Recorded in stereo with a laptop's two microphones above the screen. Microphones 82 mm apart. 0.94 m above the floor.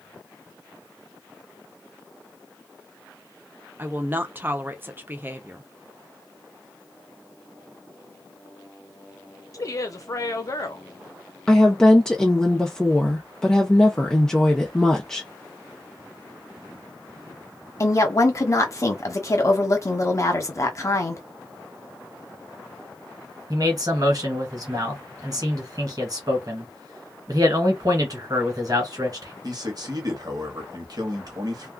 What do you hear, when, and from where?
3.8 s a woman speaking: 25° right (ahead or behind), 0.5 m
9.5 s a woman speaking: 40° left (ahead or behind), 0.6 m
11.5 s a woman speaking: 10° left (ahead or behind), 0.6 m
17.8 s a woman speaking: 40° left (ahead or behind), 1.0 m
23.5 s a man speaking: 50° right (ahead or behind), 1.5 m
29.4 s a man speaking: 55° right (ahead or behind), 0.9 m